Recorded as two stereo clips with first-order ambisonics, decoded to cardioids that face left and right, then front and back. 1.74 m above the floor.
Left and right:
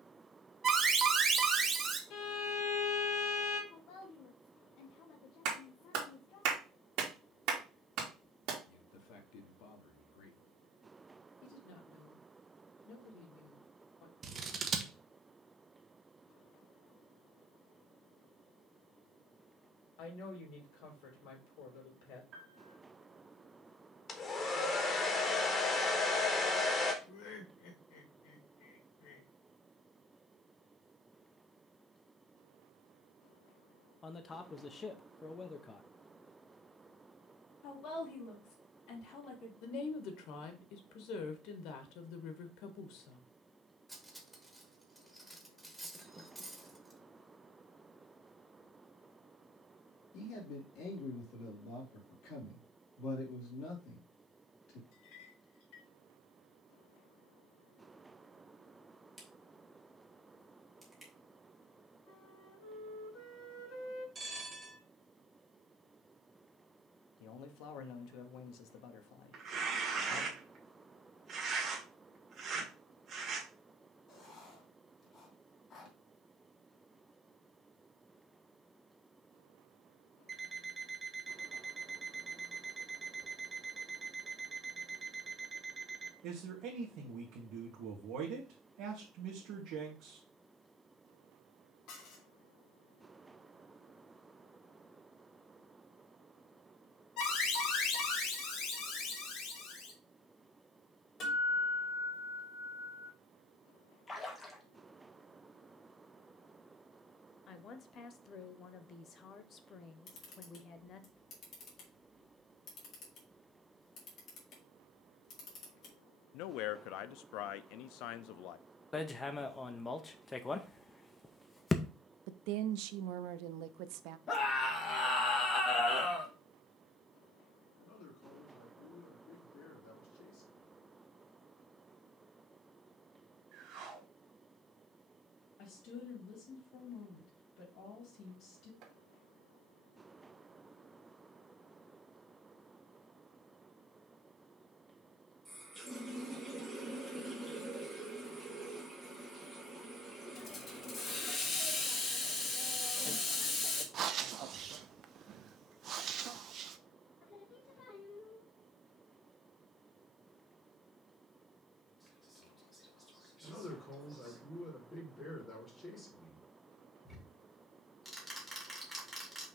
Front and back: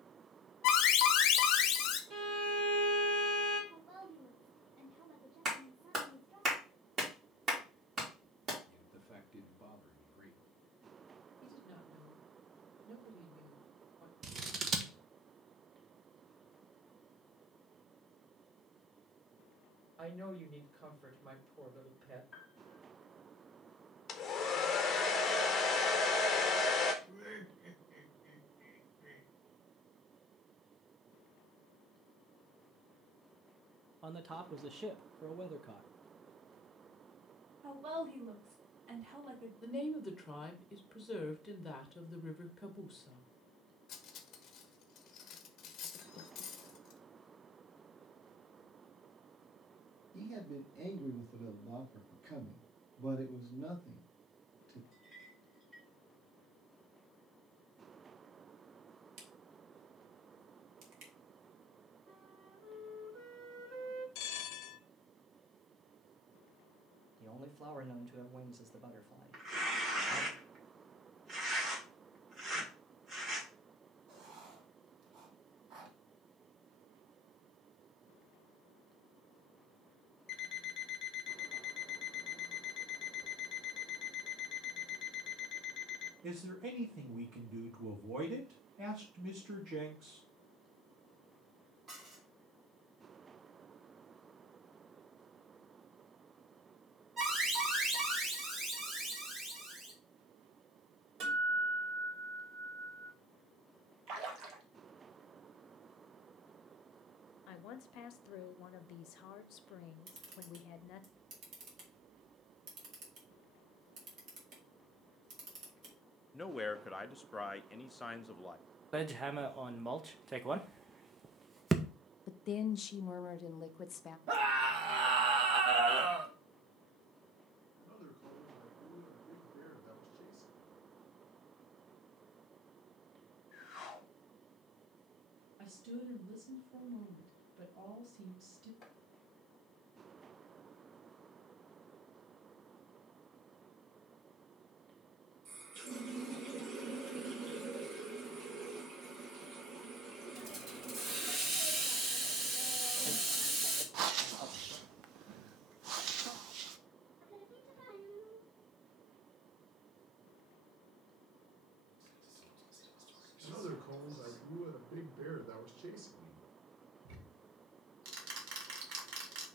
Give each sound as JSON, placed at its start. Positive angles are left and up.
{"t": 0.6, "sound": "an alarm", "azimuth_deg": -25, "distance_m": 0.9}
{"t": 2.1, "sound": "a violin", "azimuth_deg": 130, "distance_m": 2.5}
{"t": 3.7, "sound": "a woman speaking", "azimuth_deg": 115, "distance_m": 1.2}
{"t": 5.5, "sound": "a clap", "azimuth_deg": -115, "distance_m": 2.0}
{"t": 8.7, "sound": "a man speaking", "azimuth_deg": 115, "distance_m": 1.5}
{"t": 11.4, "sound": "a woman speaking", "azimuth_deg": 115, "distance_m": 2.5}
{"t": 14.2, "sound": "scissors", "azimuth_deg": -140, "distance_m": 0.9}
{"t": 20.0, "sound": "a woman speaking", "azimuth_deg": 115, "distance_m": 3.0}
{"t": 22.3, "sound": "a piano", "azimuth_deg": -75, "distance_m": 1.5}
{"t": 24.1, "sound": "a hair dryer", "azimuth_deg": 45, "distance_m": 1.0}
{"t": 27.0, "sound": "laughter", "azimuth_deg": 110, "distance_m": 3.0}
{"t": 34.0, "sound": "a man speaking", "azimuth_deg": 140, "distance_m": 0.6}
{"t": 37.6, "sound": "a woman speaking", "azimuth_deg": 130, "distance_m": 3.0}
{"t": 39.6, "sound": "a woman speaking", "azimuth_deg": 85, "distance_m": 1.3}
{"t": 43.9, "sound": "cutlery clinking", "azimuth_deg": -5, "distance_m": 1.0}
{"t": 50.1, "sound": "a man speaking", "azimuth_deg": 130, "distance_m": 3.0}
{"t": 54.9, "sound": "a clink", "azimuth_deg": 105, "distance_m": 2.5}
{"t": 59.2, "sound": "a crack", "azimuth_deg": -175, "distance_m": 1.9}
{"t": 62.1, "sound": "a flute", "azimuth_deg": 130, "distance_m": 3.5}
{"t": 64.2, "sound": "a bell", "azimuth_deg": -15, "distance_m": 0.9}
{"t": 67.2, "sound": "a man speaking", "azimuth_deg": 115, "distance_m": 1.0}
{"t": 69.3, "sound": "tearing paper", "azimuth_deg": -130, "distance_m": 1.7}
{"t": 74.1, "sound": "writing", "azimuth_deg": 150, "distance_m": 3.0}
{"t": 80.3, "sound": "an alarm clock", "azimuth_deg": -30, "distance_m": 0.9}
{"t": 86.2, "sound": "a man speaking", "azimuth_deg": -125, "distance_m": 1.7}
{"t": 91.9, "sound": "dishes clattering", "azimuth_deg": 120, "distance_m": 2.5}
{"t": 97.2, "sound": "an alarm", "azimuth_deg": 120, "distance_m": 2.5}
{"t": 101.2, "sound": "a guitar", "azimuth_deg": 145, "distance_m": 3.0}
{"t": 104.1, "sound": "a splash", "azimuth_deg": 160, "distance_m": 1.2}
{"t": 107.5, "sound": "a woman speaking", "azimuth_deg": 35, "distance_m": 0.8}
{"t": 110.1, "sound": "a camera shutter", "azimuth_deg": 140, "distance_m": 2.0}
{"t": 116.3, "sound": "a man speaking", "azimuth_deg": 85, "distance_m": 0.5}
{"t": 118.9, "sound": "hammering", "azimuth_deg": 135, "distance_m": 0.5}
{"t": 122.3, "sound": "a woman speaking", "azimuth_deg": -65, "distance_m": 0.6}
{"t": 124.3, "sound": "a scream", "azimuth_deg": 150, "distance_m": 1.9}
{"t": 127.8, "sound": "a man speaking", "azimuth_deg": 130, "distance_m": 3.0}
{"t": 133.5, "sound": "a whoosh", "azimuth_deg": -55, "distance_m": 2.0}
{"t": 135.6, "sound": "a woman speaking", "azimuth_deg": 120, "distance_m": 3.0}
{"t": 138.8, "sound": "chopping", "azimuth_deg": -70, "distance_m": 1.7}
{"t": 145.4, "sound": "a running tap", "azimuth_deg": -175, "distance_m": 1.4}
{"t": 150.3, "sound": "a hiss", "azimuth_deg": 140, "distance_m": 1.3}
{"t": 153.9, "sound": "breathing", "azimuth_deg": -145, "distance_m": 0.5}
{"t": 157.2, "sound": "singing", "azimuth_deg": 150, "distance_m": 1.3}
{"t": 162.0, "sound": "whispering", "azimuth_deg": 180, "distance_m": 2.0}
{"t": 163.4, "sound": "a man speaking", "azimuth_deg": 165, "distance_m": 2.0}
{"t": 167.1, "sound": "ticking", "azimuth_deg": -175, "distance_m": 1.8}